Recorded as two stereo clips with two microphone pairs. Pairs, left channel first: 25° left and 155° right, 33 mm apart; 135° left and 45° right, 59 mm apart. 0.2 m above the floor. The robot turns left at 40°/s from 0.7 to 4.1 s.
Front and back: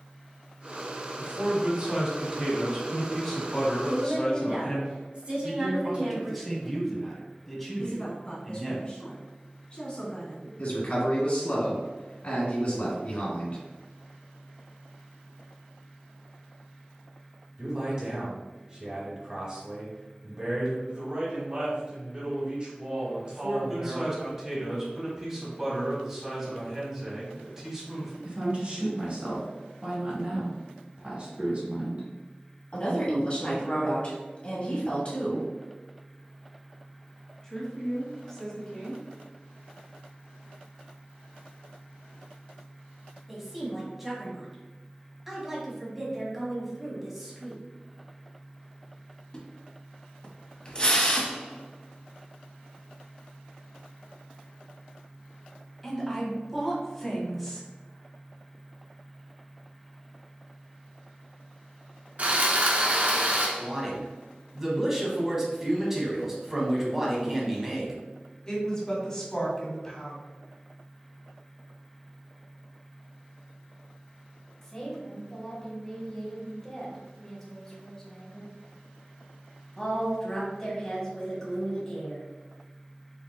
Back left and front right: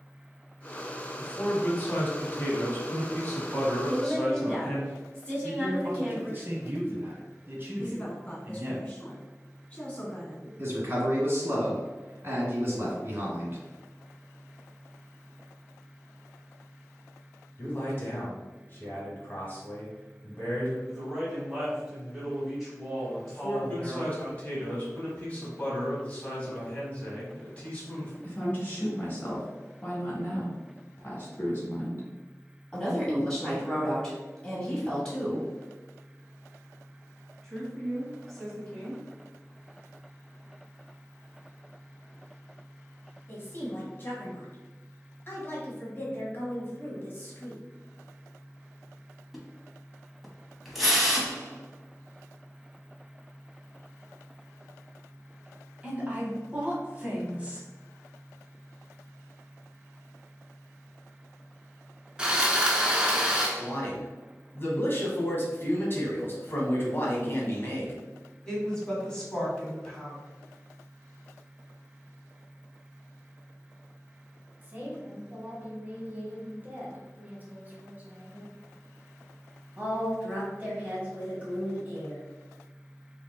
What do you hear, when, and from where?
1.2 s a man speaking: 175° right, 1.1 m; by 4.9 s 65° left, 1.1 m
3.9 s a woman speaking: 145° right, 1.9 m; by 6.4 s 155° right, 1.9 m
5.4 s a man speaking: 55° right, 1.2 m
7.8 s a woman speaking: 70° left, 1.9 m
10.6 s a man speaking: straight ahead, 1.8 m
17.6 s a man speaking: 160° left, 1.5 m
20.9 s a man speaking: 130° right, 1.2 m
23.2 s a man speaking: 150° left, 1.4 m
28.2 s a woman speaking: straight behind, 1.9 m
32.7 s a woman speaking: 60° left, 2.0 m
37.4 s a woman speaking: 60° left, 1.4 m
43.3 s a woman speaking: 125° left, 1.3 m
49.3 s a splash: 40° left, 1.0 m
55.8 s a woman speaking: 45° right, 1.1 m
62.2 s sawing: 120° right, 0.8 m
63.6 s a man speaking: 135° left, 1.1 m
68.5 s a woman speaking: 65° left, 1.4 m
74.6 s a woman speaking: 35° right, 1.2 m
79.8 s a woman speaking: 15° right, 1.5 m